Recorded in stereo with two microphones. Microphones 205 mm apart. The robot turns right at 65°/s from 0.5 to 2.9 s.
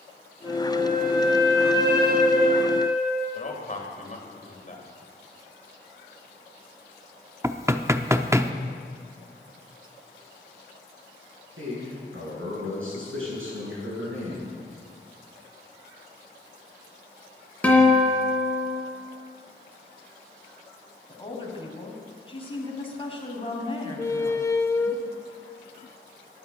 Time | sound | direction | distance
0.4 | a flute | 160° right | 3 m
3.4 | a man speaking | 40° left (ahead or behind) | 3 m
7.4 | knocking | 15° right (ahead or behind) | 0.6 m
11.6 | a man speaking | 80° right | 8 m
17.6 | a guitar | 5° left (ahead or behind) | 2.5 m
21.1 | a woman speaking | 25° left (ahead or behind) | 3.5 m
24.0 | a squeak | 15° left (ahead or behind) | 1.4 m